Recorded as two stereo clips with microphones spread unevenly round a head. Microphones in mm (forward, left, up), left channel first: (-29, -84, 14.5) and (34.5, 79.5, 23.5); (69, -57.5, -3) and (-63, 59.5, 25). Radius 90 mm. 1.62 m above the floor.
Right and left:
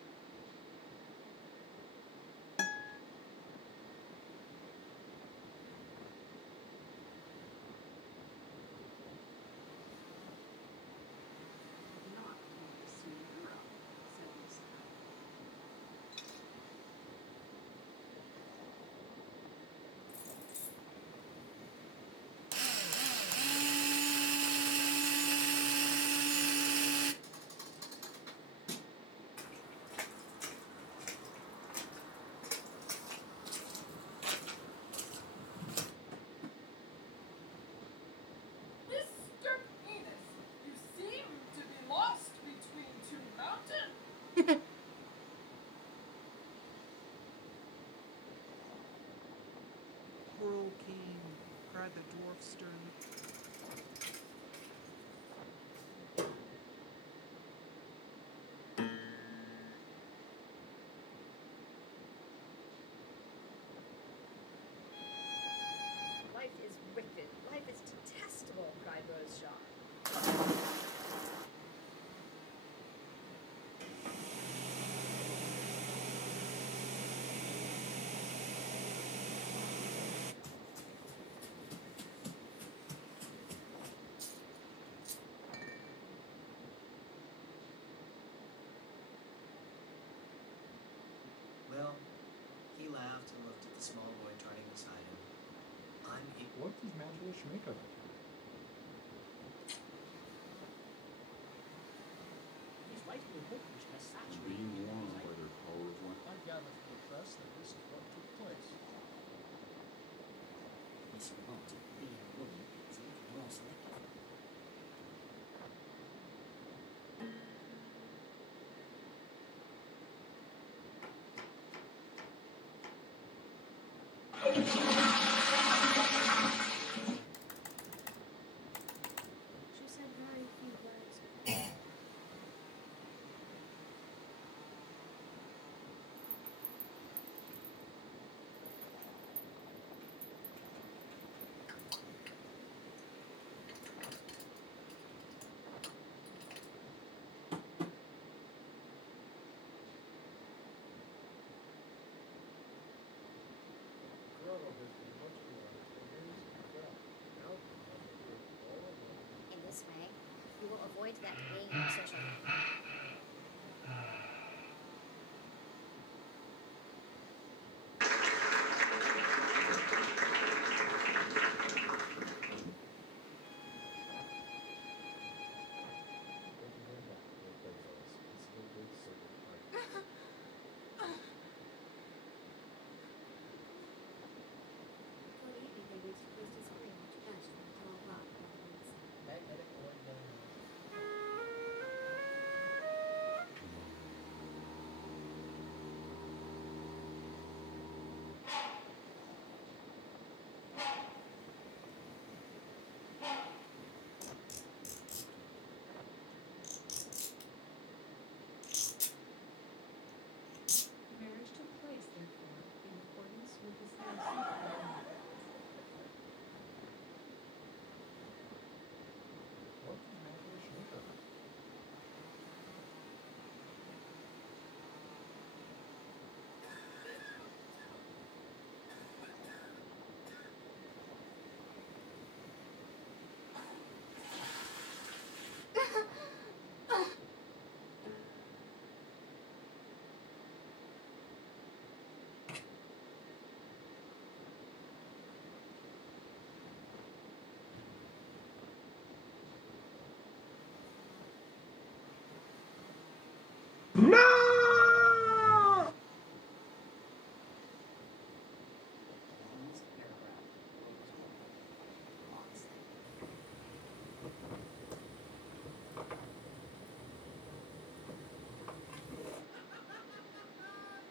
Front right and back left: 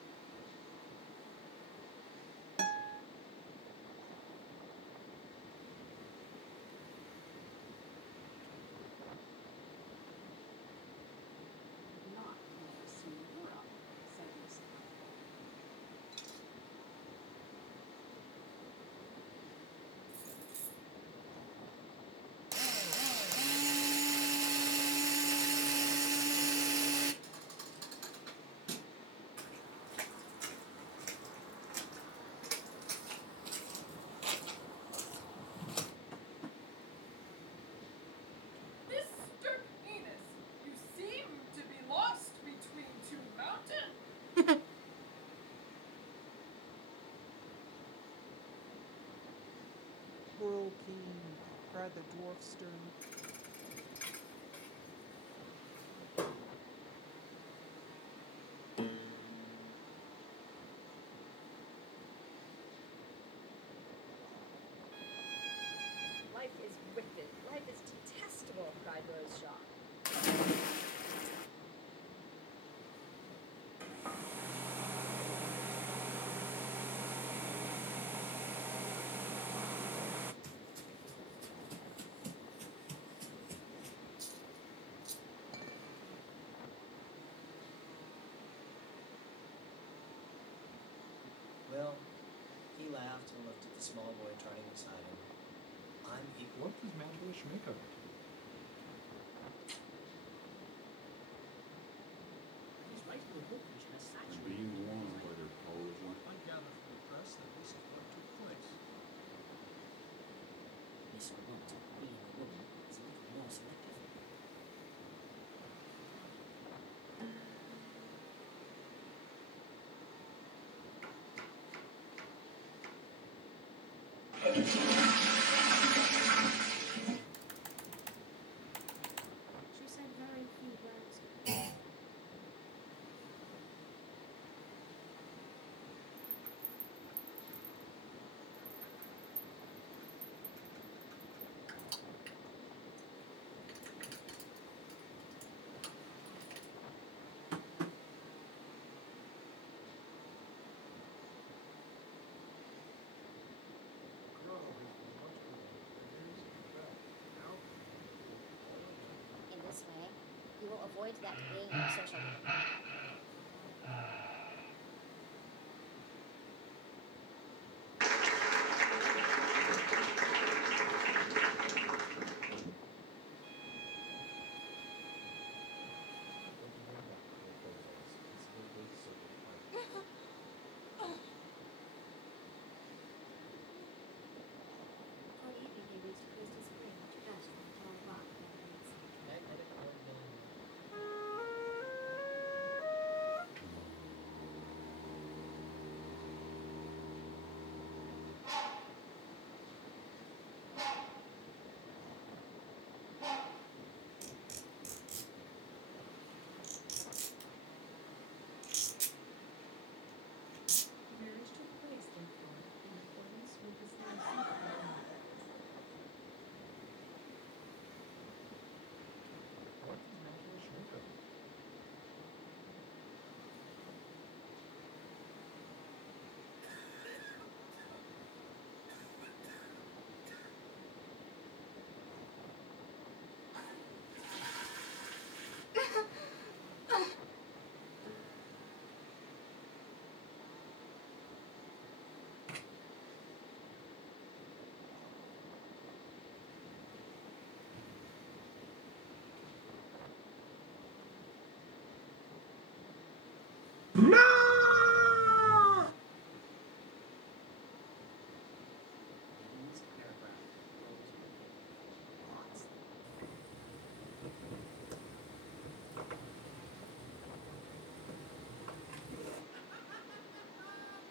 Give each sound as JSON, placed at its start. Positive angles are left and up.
{"t": 2.6, "sound": "a guitar", "azimuth_deg": -170, "distance_m": 1.2}
{"t": 12.0, "sound": "a woman speaking", "azimuth_deg": 75, "distance_m": 3.5}
{"t": 16.1, "sound": "a dropped coin", "azimuth_deg": 165, "distance_m": 1.8}
{"t": 20.1, "sound": "keys jangling", "azimuth_deg": 175, "distance_m": 3.5}
{"t": 22.5, "sound": "a drill", "azimuth_deg": 65, "distance_m": 1.3}
{"t": 27.2, "sound": "a thud", "azimuth_deg": 140, "distance_m": 5.5}
{"t": 29.4, "sound": "footsteps", "azimuth_deg": 160, "distance_m": 6.0}
{"t": 36.1, "sound": "tapping", "azimuth_deg": 50, "distance_m": 1.2}
{"t": 38.9, "sound": "a shout", "azimuth_deg": 180, "distance_m": 1.9}
{"t": 44.4, "sound": "a giggle", "azimuth_deg": 115, "distance_m": 0.5}
{"t": 50.4, "sound": "a woman speaking", "azimuth_deg": 70, "distance_m": 0.6}
{"t": 53.0, "sound": "a thud", "azimuth_deg": 45, "distance_m": 1.7}
{"t": 58.8, "sound": "a piano", "azimuth_deg": -105, "distance_m": 0.7}
{"t": 64.9, "sound": "a violin", "azimuth_deg": 180, "distance_m": 1.8}
{"t": 66.3, "sound": "a woman speaking", "azimuth_deg": -160, "distance_m": 1.4}
{"t": 70.0, "sound": "a splash", "azimuth_deg": 0, "distance_m": 0.7}
{"t": 73.8, "sound": "a hair dryer", "azimuth_deg": 80, "distance_m": 0.6}
{"t": 80.4, "sound": "footsteps", "azimuth_deg": 175, "distance_m": 5.0}
{"t": 84.2, "sound": "a dropped coin", "azimuth_deg": 75, "distance_m": 3.5}
{"t": 85.5, "sound": "a clink", "azimuth_deg": 75, "distance_m": 1.7}
{"t": 91.7, "sound": "a man speaking", "azimuth_deg": 75, "distance_m": 3.5}
{"t": 96.5, "sound": "a man speaking", "azimuth_deg": 145, "distance_m": 2.5}
{"t": 99.6, "sound": "tearing paper", "azimuth_deg": -140, "distance_m": 1.4}
{"t": 102.8, "sound": "a man speaking", "azimuth_deg": 160, "distance_m": 3.0}
{"t": 104.3, "sound": "a man speaking", "azimuth_deg": -170, "distance_m": 1.4}
{"t": 106.2, "sound": "a man speaking", "azimuth_deg": -45, "distance_m": 1.6}
{"t": 111.1, "sound": "a man speaking", "azimuth_deg": 155, "distance_m": 5.0}
{"t": 117.2, "sound": "a piano", "azimuth_deg": 135, "distance_m": 1.0}
{"t": 121.0, "sound": "chopping", "azimuth_deg": 175, "distance_m": 8.0}
{"t": 124.3, "sound": "a toilet flushing", "azimuth_deg": 165, "distance_m": 1.5}
{"t": 127.3, "sound": "typing on a keyboard", "azimuth_deg": 180, "distance_m": 2.0}
{"t": 129.7, "sound": "a woman speaking", "azimuth_deg": 105, "distance_m": 1.9}
{"t": 131.4, "sound": "a clunk", "azimuth_deg": 145, "distance_m": 6.0}
{"t": 136.2, "sound": "a rattle", "azimuth_deg": 95, "distance_m": 0.7}
{"t": 141.7, "sound": "crushing", "azimuth_deg": 155, "distance_m": 8.0}
{"t": 147.5, "sound": "tapping", "azimuth_deg": 130, "distance_m": 1.0}
{"t": 154.3, "sound": "a man speaking", "azimuth_deg": 150, "distance_m": 8.0}
{"t": 159.5, "sound": "a woman speaking", "azimuth_deg": -155, "distance_m": 1.0}
{"t": 161.2, "sound": "breathing", "azimuth_deg": 110, "distance_m": 4.0}
{"t": 168.0, "sound": "a clap", "azimuth_deg": 105, "distance_m": 2.5}
{"t": 173.4, "sound": "a violin", "azimuth_deg": 155, "distance_m": 6.5}
{"t": 176.6, "sound": "a man speaking", "azimuth_deg": 160, "distance_m": 5.0}
{"t": 179.7, "sound": "a gasp", "azimuth_deg": -105, "distance_m": 0.6}
{"t": 185.4, "sound": "a woman speaking", "azimuth_deg": 150, "distance_m": 7.5}
{"t": 189.3, "sound": "a man speaking", "azimuth_deg": 145, "distance_m": 8.5}
{"t": 190.9, "sound": "a flute", "azimuth_deg": 30, "distance_m": 0.6}
{"t": 193.6, "sound": "singing", "azimuth_deg": 130, "distance_m": 5.5}
{"t": 198.4, "sound": "a bird", "azimuth_deg": 175, "distance_m": 0.9}
{"t": 204.2, "sound": "cutlery clinking", "azimuth_deg": 175, "distance_m": 4.0}
{"t": 211.1, "sound": "a woman speaking", "azimuth_deg": 160, "distance_m": 2.5}
{"t": 214.0, "sound": "laughter", "azimuth_deg": -10, "distance_m": 1.6}
{"t": 219.8, "sound": "a man speaking", "azimuth_deg": 150, "distance_m": 7.0}
{"t": 226.6, "sound": "a cough", "azimuth_deg": 160, "distance_m": 5.0}
{"t": 233.5, "sound": "a toilet flushing", "azimuth_deg": 130, "distance_m": 2.5}
{"t": 235.7, "sound": "a gasp", "azimuth_deg": 0, "distance_m": 1.9}
{"t": 238.0, "sound": "a piano", "azimuth_deg": 165, "distance_m": 8.0}
{"t": 242.5, "sound": "writing", "azimuth_deg": 160, "distance_m": 7.0}
{"t": 247.6, "sound": "a whoosh", "azimuth_deg": 95, "distance_m": 0.9}
{"t": 253.9, "sound": "a scream", "azimuth_deg": 165, "distance_m": 0.8}
{"t": 259.3, "sound": "a woman speaking", "azimuth_deg": 130, "distance_m": 5.0}
{"t": 263.0, "sound": "boiling", "azimuth_deg": 150, "distance_m": 8.5}
{"t": 269.5, "sound": "laughter", "azimuth_deg": 130, "distance_m": 3.5}